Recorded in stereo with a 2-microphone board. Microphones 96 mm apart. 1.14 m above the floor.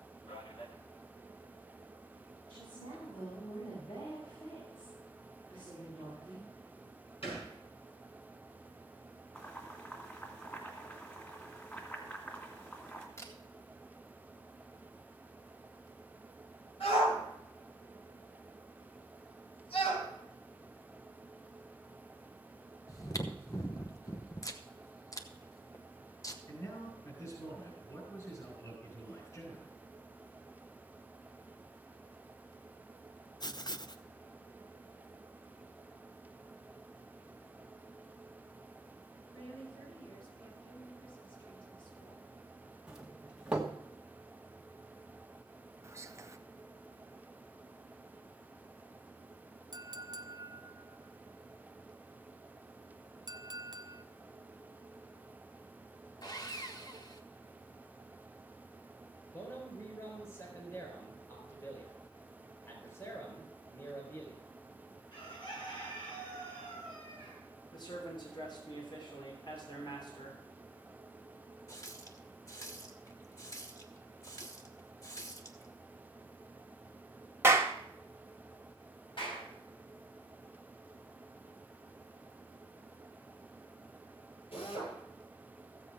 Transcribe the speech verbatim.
Just now they were in a bad fix, pursued Dorothy. Bonum rerum secundarum octabilium, adversarum mirabilium. The servants addressed me officially as their master.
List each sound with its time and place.
0.3 s a man speaking: 80° left, 3 m
2.5 s a woman speaking: 55° left (ahead or behind), 6.5 m
7.2 s a thud: 85° left, 6.5 m
9.3 s boiling: 20° left (ahead or behind), 2.5 m
13.2 s a camera shutter: 30° left (ahead or behind), 1.9 m
16.8 s a shout: 85° left, 6.5 m
22.9 s chewing: 40° left (ahead or behind), 0.9 m
26.5 s a man speaking: 35° left (ahead or behind), 5 m
33.4 s writing: 45° left (ahead or behind), 0.5 m
39.3 s a woman speaking: 60° left (ahead or behind), 7.5 m
42.9 s a doorbell: 10° right (ahead or behind), 1.3 m
45.8 s whispering: 30° right (ahead or behind), 0.7 m
49.7 s a clink: 45° right (ahead or behind), 0.5 m
56.2 s sawing: 45° left (ahead or behind), 0.9 m
59.3 s a man speaking: 30° left (ahead or behind), 4 m
65.1 s a bird: 60° left (ahead or behind), 7 m
67.7 s a man speaking: 55° left (ahead or behind), 3 m
71.7 s a running tap: 35° left (ahead or behind), 1.2 m
77.4 s a clap: 25° right (ahead or behind), 1.3 m
79.2 s a clap: 60° left (ahead or behind), 6 m
84.5 s a drill: 85° left, 9 m